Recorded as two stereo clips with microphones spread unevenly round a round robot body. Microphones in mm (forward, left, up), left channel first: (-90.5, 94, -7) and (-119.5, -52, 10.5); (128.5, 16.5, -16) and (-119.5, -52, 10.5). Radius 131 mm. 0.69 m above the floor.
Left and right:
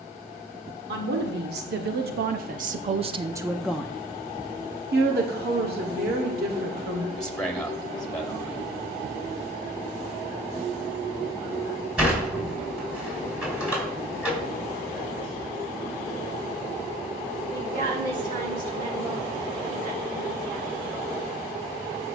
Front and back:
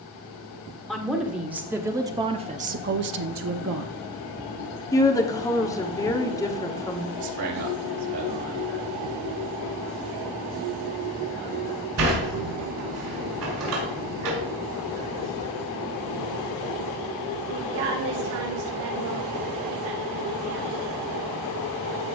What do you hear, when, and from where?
0.9 s a woman speaking: 75° right, 1.6 m; by 3.9 s 155° left, 0.8 m
4.9 s a woman speaking: 60° right, 1.1 m
7.2 s a man speaking: 165° left, 2.5 m
12.0 s a sliding door: 175° left, 4 m
17.5 s a woman speaking: 150° right, 4.5 m